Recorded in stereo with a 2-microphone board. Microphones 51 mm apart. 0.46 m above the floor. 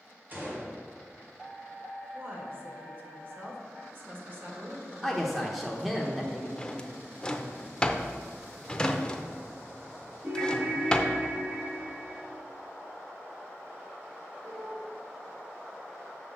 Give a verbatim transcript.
Why, said he to himself, this must be some room. I guess I'd show him that he could.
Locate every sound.
0.3 s a gunshot: 35° right (ahead or behind), 1.8 m
2.1 s a woman speaking: 40° right (ahead or behind), 1.9 m
5.0 s a woman speaking: 5° left (ahead or behind), 0.7 m
6.6 s a drawer: 15° left (ahead or behind), 0.5 m
10.2 s a ringtone: 50° right (ahead or behind), 1.9 m
14.4 s a piano: 45° right (ahead or behind), 1.8 m